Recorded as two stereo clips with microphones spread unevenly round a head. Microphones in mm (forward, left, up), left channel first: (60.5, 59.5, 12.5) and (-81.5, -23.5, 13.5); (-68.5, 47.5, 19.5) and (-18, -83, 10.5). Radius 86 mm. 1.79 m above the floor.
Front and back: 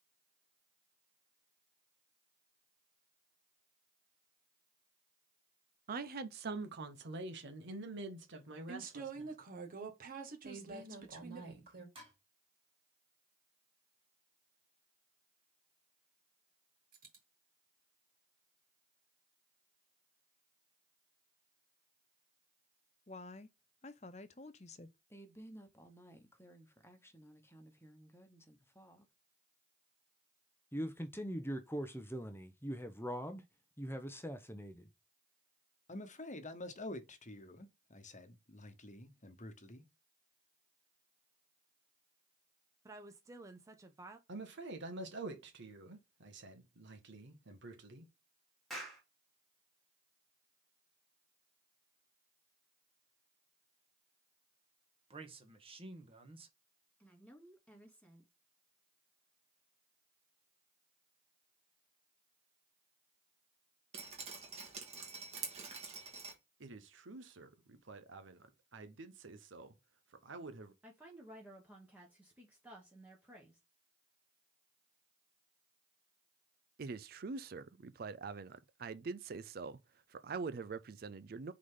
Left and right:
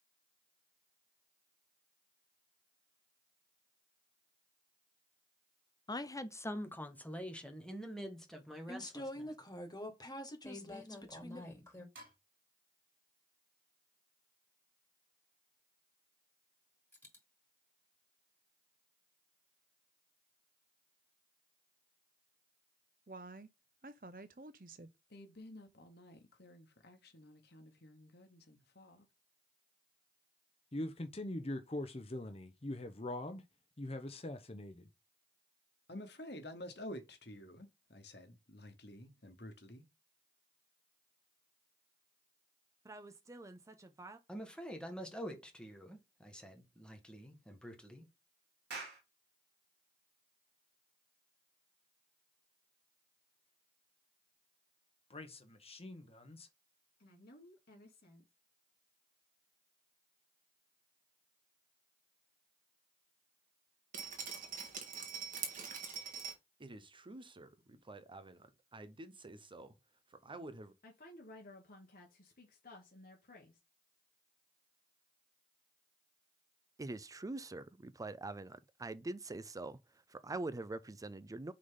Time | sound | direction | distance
5.9 | a woman speaking | 175° left | 0.8 m
8.7 | a woman speaking | 175° left | 1.8 m
10.4 | a woman speaking | straight behind | 3.5 m
11.9 | dishes clattering | 90° right | 2.5 m
16.9 | a dropped coin | 175° right | 3.5 m
23.1 | a woman speaking | 25° right | 0.5 m
25.1 | a woman speaking | 105° left | 1.3 m
30.7 | a man speaking | 100° left | 0.7 m
35.9 | a man speaking | 80° left | 1.1 m
42.9 | a woman speaking | 110° right | 0.6 m
44.3 | a man speaking | 165° right | 1.8 m
48.7 | a clap | 60° right | 2.5 m
55.1 | a man speaking | 155° left | 1.5 m
57.0 | a woman speaking | 115° left | 2.5 m
63.9 | dripping | 95° right | 1.8 m
66.6 | a man speaking | 125° right | 0.9 m
70.8 | a woman speaking | 130° left | 1.3 m
76.8 | a man speaking | 135° right | 0.5 m